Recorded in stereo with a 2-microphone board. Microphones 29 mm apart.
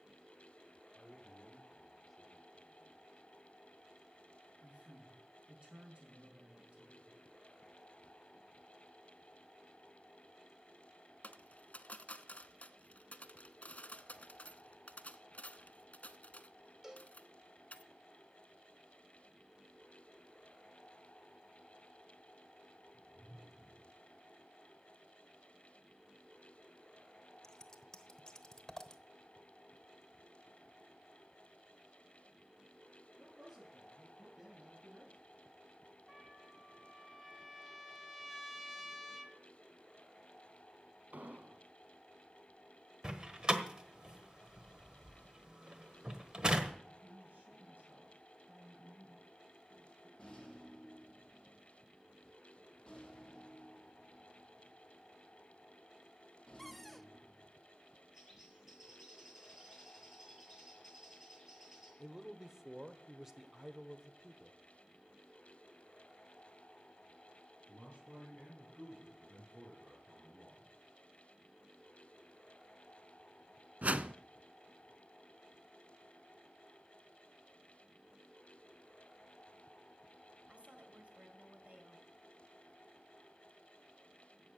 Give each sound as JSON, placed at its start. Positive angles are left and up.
{"t": 0.9, "sound": "a man speaking", "side_deg": 15, "distance_m": 1.7}
{"t": 4.6, "sound": "a man speaking", "side_deg": -45, "distance_m": 5.5}
{"t": 11.2, "sound": "a dropped coin", "side_deg": 60, "distance_m": 0.7}
{"t": 16.8, "sound": "a cowbell", "side_deg": -20, "distance_m": 1.4}
{"t": 22.9, "sound": "a whoosh", "side_deg": -50, "distance_m": 1.4}
{"t": 27.4, "sound": "scissors", "side_deg": 20, "distance_m": 0.9}
{"t": 33.2, "sound": "a man speaking", "side_deg": -15, "distance_m": 5.0}
{"t": 36.1, "sound": "a trumpet", "side_deg": -10, "distance_m": 1.9}
{"t": 41.1, "sound": "an explosion", "side_deg": -75, "distance_m": 0.9}
{"t": 43.0, "sound": "a door slam", "side_deg": -35, "distance_m": 1.3}
{"t": 46.9, "sound": "a woman speaking", "side_deg": -60, "distance_m": 6.0}
{"t": 50.2, "sound": "a rattle", "side_deg": 25, "distance_m": 2.5}
{"t": 56.6, "sound": "a cupboard door", "side_deg": 0, "distance_m": 0.6}
{"t": 58.1, "sound": "a bird", "side_deg": -10, "distance_m": 8.5}
{"t": 62.0, "sound": "a man speaking", "side_deg": -15, "distance_m": 0.9}
{"t": 67.7, "sound": "a man speaking", "side_deg": -25, "distance_m": 4.5}
{"t": 73.8, "sound": "a whoosh", "side_deg": -55, "distance_m": 0.6}
{"t": 80.5, "sound": "a woman speaking", "side_deg": -50, "distance_m": 2.5}